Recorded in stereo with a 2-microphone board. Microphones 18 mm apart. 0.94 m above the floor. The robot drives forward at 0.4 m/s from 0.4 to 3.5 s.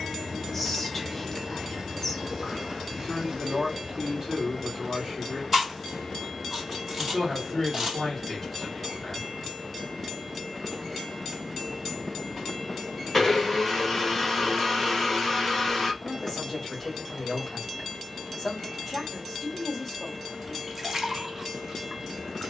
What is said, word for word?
Street lights. We turned to the north key too, but to our chagrin. We still have three of the flank pages to deal with there. All of the subjects were taken from the Old Testament. Some... Jacker, speaking as he spoke.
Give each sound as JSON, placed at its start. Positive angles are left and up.
{"t": 0.5, "sound": "whispering", "side_deg": 10, "distance_m": 0.9}
{"t": 2.9, "sound": "a man speaking", "side_deg": -35, "distance_m": 1.4}
{"t": 5.5, "sound": "chewing", "side_deg": -10, "distance_m": 2.5}
{"t": 7.0, "sound": "a man speaking", "side_deg": 0, "distance_m": 1.9}
{"t": 13.1, "sound": "a blender", "side_deg": 5, "distance_m": 2.0}
{"t": 16.0, "sound": "a man speaking", "side_deg": 20, "distance_m": 1.8}
{"t": 18.8, "sound": "a woman speaking", "side_deg": 0, "distance_m": 2.0}
{"t": 20.7, "sound": "a splash", "side_deg": -25, "distance_m": 0.6}